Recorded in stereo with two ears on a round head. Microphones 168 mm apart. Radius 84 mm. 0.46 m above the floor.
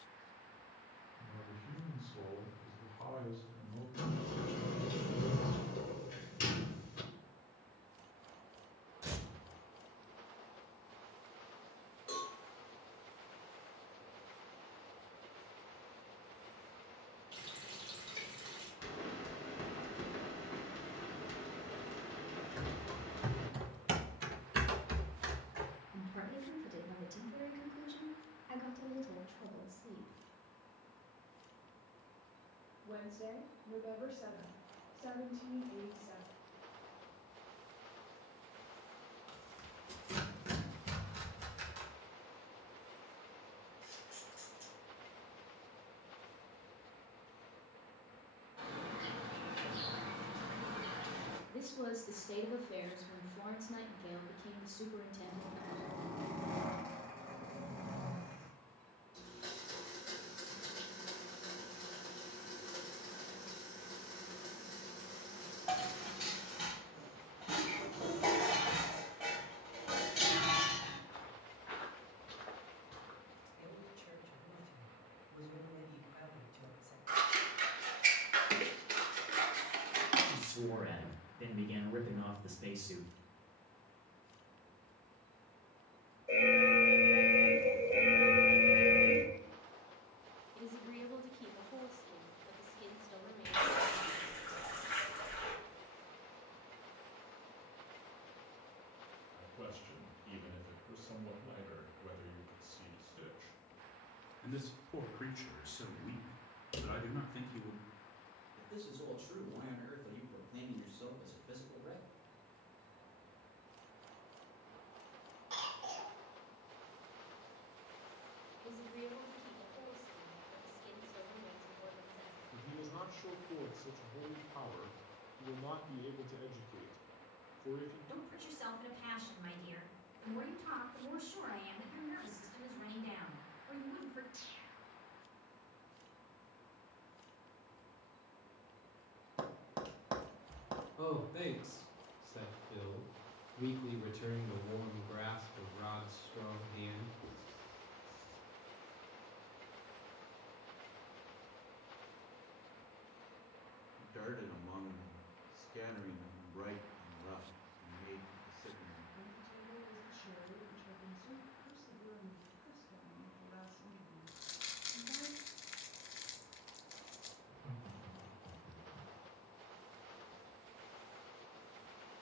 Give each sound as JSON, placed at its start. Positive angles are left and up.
{"t": 1.2, "sound": "a man speaking", "side_deg": 10, "distance_m": 2.0}
{"t": 3.9, "sound": "a sliding door", "side_deg": 50, "distance_m": 0.8}
{"t": 9.0, "sound": "tearing paper", "side_deg": -15, "distance_m": 0.6}
{"t": 12.1, "sound": "a cowbell", "side_deg": 10, "distance_m": 2.5}
{"t": 17.3, "sound": "a running tap", "side_deg": -25, "distance_m": 0.9}
{"t": 18.8, "sound": "a pop", "side_deg": 15, "distance_m": 2.0}
{"t": 22.6, "sound": "running footsteps", "side_deg": 0, "distance_m": 1.1}
{"t": 25.9, "sound": "a woman speaking", "side_deg": -40, "distance_m": 2.0}
{"t": 32.8, "sound": "a woman speaking", "side_deg": 0, "distance_m": 2.0}
{"t": 39.3, "sound": "tearing paper", "side_deg": -35, "distance_m": 0.9}
{"t": 43.8, "sound": "a camera shutter", "side_deg": -10, "distance_m": 2.5}
{"t": 48.6, "sound": "a bird", "side_deg": -25, "distance_m": 1.2}
{"t": 51.5, "sound": "a woman speaking", "side_deg": 30, "distance_m": 0.9}
{"t": 55.2, "sound": "a zipper", "side_deg": -15, "distance_m": 2.5}
{"t": 59.1, "sound": "a blender", "side_deg": -5, "distance_m": 2.5}
{"t": 65.7, "sound": "dishes clattering", "side_deg": -5, "distance_m": 1.3}
{"t": 71.1, "sound": "footsteps", "side_deg": 15, "distance_m": 2.0}
{"t": 73.6, "sound": "a man speaking", "side_deg": -25, "distance_m": 2.5}
{"t": 77.1, "sound": "scissors", "side_deg": -45, "distance_m": 0.5}
{"t": 80.2, "sound": "a man speaking", "side_deg": -35, "distance_m": 0.9}
{"t": 86.3, "sound": "an alarm", "side_deg": -15, "distance_m": 1.0}
{"t": 90.5, "sound": "a woman speaking", "side_deg": 5, "distance_m": 0.8}
{"t": 93.5, "sound": "a splash", "side_deg": 5, "distance_m": 3.0}
{"t": 99.3, "sound": "a man speaking", "side_deg": -5, "distance_m": 2.0}
{"t": 104.4, "sound": "a man speaking", "side_deg": 20, "distance_m": 0.8}
{"t": 106.7, "sound": "a drawer", "side_deg": 30, "distance_m": 0.6}
{"t": 108.6, "sound": "a man speaking", "side_deg": -35, "distance_m": 1.5}
{"t": 115.5, "sound": "a cough", "side_deg": -35, "distance_m": 0.9}
{"t": 118.6, "sound": "a woman speaking", "side_deg": 5, "distance_m": 1.9}
{"t": 122.5, "sound": "a man speaking", "side_deg": 20, "distance_m": 0.7}
{"t": 128.1, "sound": "a woman speaking", "side_deg": -20, "distance_m": 3.0}
{"t": 134.3, "sound": "a whoosh", "side_deg": -45, "distance_m": 1.5}
{"t": 139.4, "sound": "tapping", "side_deg": -25, "distance_m": 0.5}
{"t": 141.0, "sound": "a man speaking", "side_deg": 20, "distance_m": 1.1}
{"t": 147.2, "sound": "writing", "side_deg": -35, "distance_m": 1.8}
{"t": 154.0, "sound": "a man speaking", "side_deg": 20, "distance_m": 1.2}
{"t": 159.1, "sound": "a woman speaking", "side_deg": 10, "distance_m": 2.0}
{"t": 164.3, "sound": "crumpling", "side_deg": 75, "distance_m": 0.5}
{"t": 167.5, "sound": "laughter", "side_deg": -25, "distance_m": 1.0}